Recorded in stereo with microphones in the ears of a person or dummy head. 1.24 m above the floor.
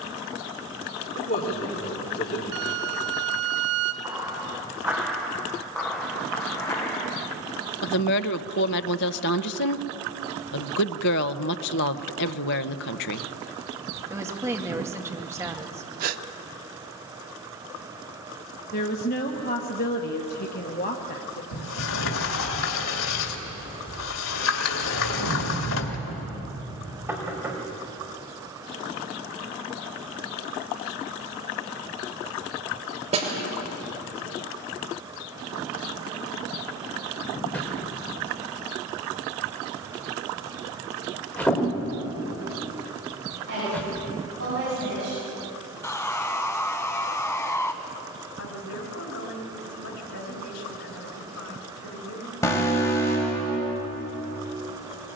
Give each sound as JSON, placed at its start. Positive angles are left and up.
{"t": 1.1, "sound": "a man speaking", "side_deg": 45, "distance_m": 4.0}
{"t": 2.5, "sound": "a violin", "side_deg": -65, "distance_m": 1.0}
{"t": 4.0, "sound": "footsteps", "side_deg": -20, "distance_m": 6.5}
{"t": 7.8, "sound": "a woman speaking", "side_deg": 60, "distance_m": 0.5}
{"t": 14.1, "sound": "a woman speaking", "side_deg": -15, "distance_m": 2.0}
{"t": 16.0, "sound": "a gasp", "side_deg": -50, "distance_m": 0.8}
{"t": 18.7, "sound": "a woman speaking", "side_deg": 50, "distance_m": 1.2}
{"t": 21.5, "sound": "a sliding door", "side_deg": 80, "distance_m": 2.5}
{"t": 27.1, "sound": "knocking", "side_deg": -10, "distance_m": 4.5}
{"t": 33.1, "sound": "a snare drum", "side_deg": -35, "distance_m": 6.0}
{"t": 37.5, "sound": "a whoosh", "side_deg": 10, "distance_m": 4.5}
{"t": 43.5, "sound": "a woman speaking", "side_deg": -70, "distance_m": 9.0}
{"t": 45.8, "sound": "sawing", "side_deg": 15, "distance_m": 1.8}
{"t": 48.4, "sound": "a woman speaking", "side_deg": 85, "distance_m": 3.0}
{"t": 52.4, "sound": "an alarm", "side_deg": 15, "distance_m": 6.5}